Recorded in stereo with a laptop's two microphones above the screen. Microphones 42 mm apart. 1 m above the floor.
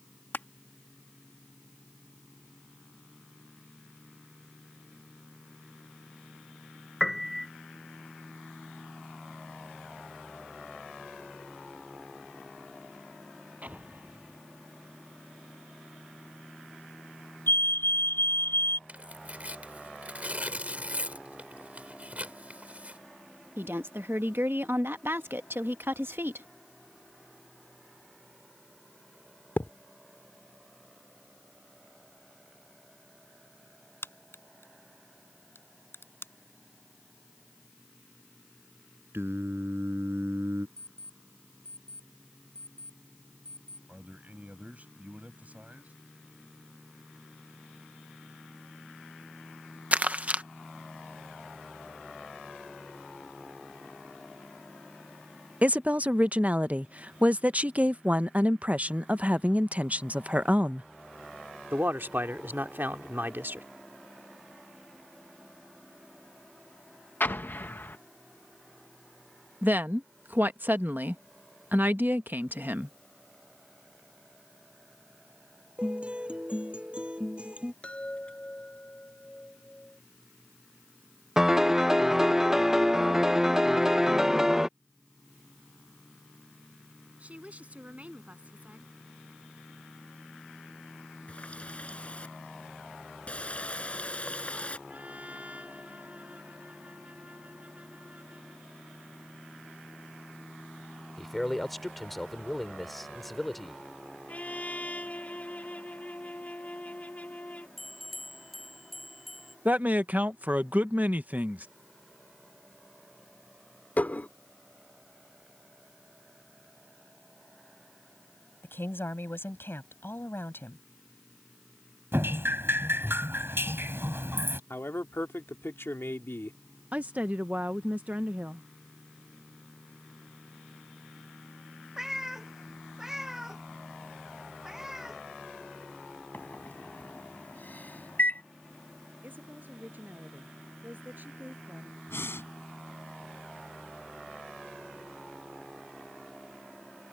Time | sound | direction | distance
0.3 | crushing | 60° left (ahead or behind) | ?
7.0 | a piano | centre (ahead or behind) | ?
13.6 | an explosion | 40° right (ahead or behind) | ?
17.5 | a fire alarm | 70° left (ahead or behind) | ?
18.9 | tearing paper | 35° right (ahead or behind) | ?
23.6 | a woman speaking | 70° right (ahead or behind) | ?
29.6 | a thud | 55° left (ahead or behind) | ?
34.0 | a crack | 70° left (ahead or behind) | ?
39.1 | singing | 70° right (ahead or behind) | ?
40.8 | an alarm clock | 20° left (ahead or behind) | ?
43.9 | a man speaking | 40° right (ahead or behind) | ?
49.9 | crumpling | 35° right (ahead or behind) | ?
55.6 | a woman speaking | 35° right (ahead or behind) | ?
61.7 | a man speaking | 60° right (ahead or behind) | ?
67.2 | an explosion | 55° left (ahead or behind) | ?
69.6 | a woman speaking | 55° right (ahead or behind) | ?
75.8 | a guitar | 30° right (ahead or behind) | ?
77.8 | a chime | 30° left (ahead or behind) | ?
81.4 | a piano | 10° right (ahead or behind) | ?
87.2 | a woman speaking | 35° right (ahead or behind) | ?
91.3 | a running tap | 30° left (ahead or behind) | ?
94.9 | a trumpet | 35° right (ahead or behind) | ?
101.2 | a man speaking | centre (ahead or behind) | ?
104.3 | a trumpet | 35° left (ahead or behind) | ?
107.8 | a bell | centre (ahead or behind) | ?
109.7 | a man speaking | 45° right (ahead or behind) | ?
114.0 | dishes clattering | 40° left (ahead or behind) | ?
118.6 | a woman speaking | 65° left (ahead or behind) | ?
122.1 | dripping | 70° right (ahead or behind) | ?
124.7 | a man speaking | 80° left | ?
126.9 | a woman speaking | 40° right (ahead or behind) | ?
132.0 | a cat meowing | 10° right (ahead or behind) | ?
136.3 | a microwave | 50° left (ahead or behind) | ?
139.2 | a woman speaking | 50° right (ahead or behind) | ?
142.1 | breathing | 75° left (ahead or behind) | ?